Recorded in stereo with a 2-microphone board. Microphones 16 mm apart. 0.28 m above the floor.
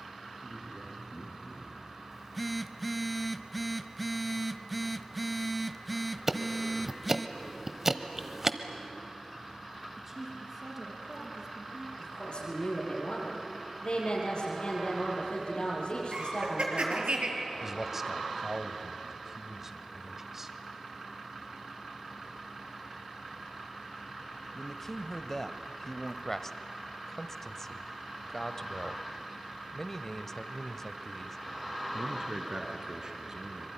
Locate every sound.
0.4 s a man speaking: 75° left (ahead or behind), 7 m
2.1 s a phone buzzing: 5° left (ahead or behind), 0.8 m
6.3 s ticking: 20° right (ahead or behind), 1.1 m
10.0 s a woman speaking: 15° right (ahead or behind), 5 m
12.0 s a woman speaking: 65° left (ahead or behind), 8 m
16.1 s laughter: 70° right (ahead or behind), 5 m
17.6 s a man speaking: 15° right (ahead or behind), 1.6 m
24.6 s a man speaking: 20° left (ahead or behind), 1.0 m
26.2 s a man speaking: 20° left (ahead or behind), 1.0 m
31.9 s a man speaking: 35° right (ahead or behind), 2.5 m